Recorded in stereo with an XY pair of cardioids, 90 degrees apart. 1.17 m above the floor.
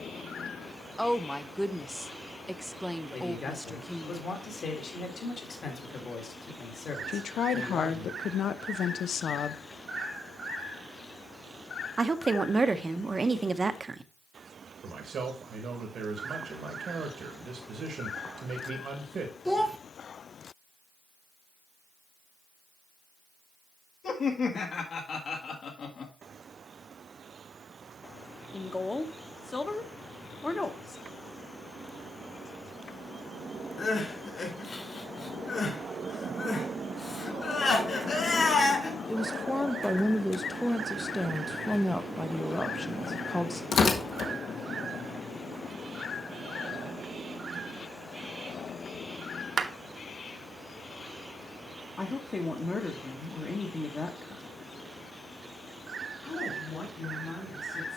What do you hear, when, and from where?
1.0 s a woman speaking: straight ahead, 0.6 m
3.1 s a man speaking: 50° left, 2 m
7.1 s a woman speaking: 70° left, 0.6 m
12.0 s a woman speaking: 35° right, 0.8 m
14.8 s a man speaking: 65° right, 1.4 m
19.4 s a child speaking: 5° left, 0.5 m
24.0 s laughter: 55° left, 1.6 m
28.5 s a woman speaking: 25° left, 1.1 m
33.8 s crying: 40° left, 3 m
39.1 s a woman speaking: 5° left, 0.6 m
43.7 s tearing paper: 70° left, 1.4 m
49.6 s a clap: 60° right, 1.1 m
52.0 s a woman speaking: 30° left, 1.2 m
56.2 s a woman speaking: 50° left, 3 m